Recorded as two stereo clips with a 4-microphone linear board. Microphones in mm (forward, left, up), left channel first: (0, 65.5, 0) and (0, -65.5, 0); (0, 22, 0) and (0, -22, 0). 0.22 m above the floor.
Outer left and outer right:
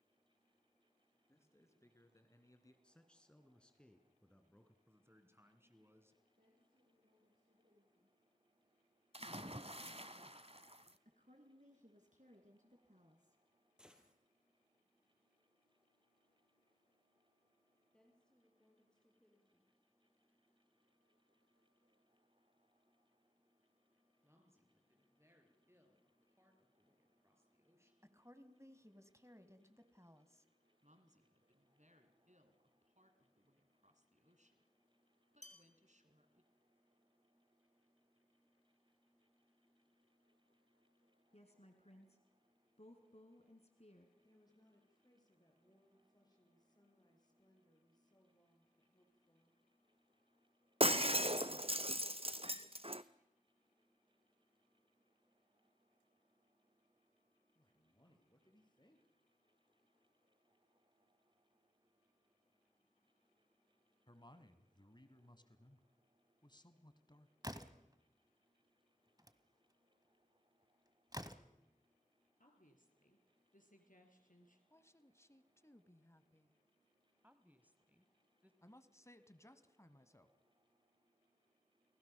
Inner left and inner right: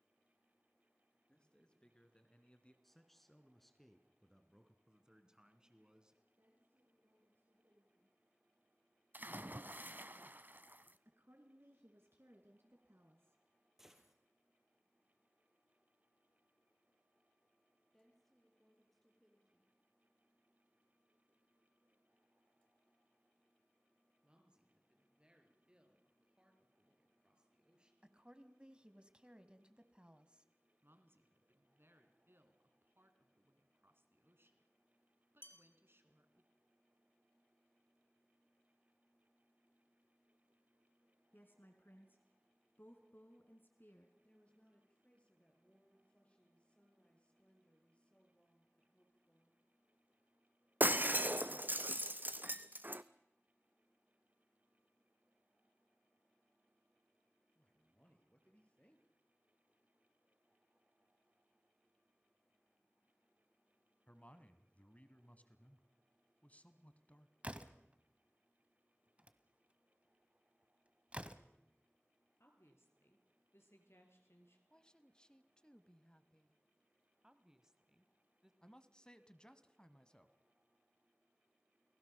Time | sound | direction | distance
1.3 | a man speaking | 20° left (ahead or behind) | 3.5 m
2.8 | a man speaking | 5° left (ahead or behind) | 2.5 m
4.9 | a man speaking | 20° right (ahead or behind) | 3 m
6.4 | a woman speaking | 75° right (ahead or behind) | 9.5 m
9.1 | a splash | 45° right (ahead or behind) | 0.9 m
11.1 | a woman speaking | 65° right (ahead or behind) | 2.5 m
13.8 | a gunshot | 5° right (ahead or behind) | 3 m
17.9 | a woman speaking | 5° left (ahead or behind) | 4.5 m
24.2 | a woman speaking | 20° right (ahead or behind) | 5 m
28.0 | a woman speaking | 20° right (ahead or behind) | 1.9 m
30.8 | a woman speaking | 60° right (ahead or behind) | 2.5 m
35.4 | a bell | 55° left (ahead or behind) | 3 m
41.3 | a woman speaking | 50° left (ahead or behind) | 2.5 m
44.2 | a woman speaking | 30° left (ahead or behind) | 5 m
50.8 | breaking glass | 45° right (ahead or behind) | 0.9 m
57.5 | a man speaking | 30° left (ahead or behind) | 4.5 m
64.1 | a man speaking | 30° left (ahead or behind) | 1.7 m
67.4 | a door slam | 25° right (ahead or behind) | 1.3 m
72.4 | a woman speaking | 70° left (ahead or behind) | 4.5 m
74.7 | a woman speaking | 20° left (ahead or behind) | 1.0 m
77.2 | a woman speaking | 10° right (ahead or behind) | 1.2 m
78.6 | a man speaking | 20° left (ahead or behind) | 1.3 m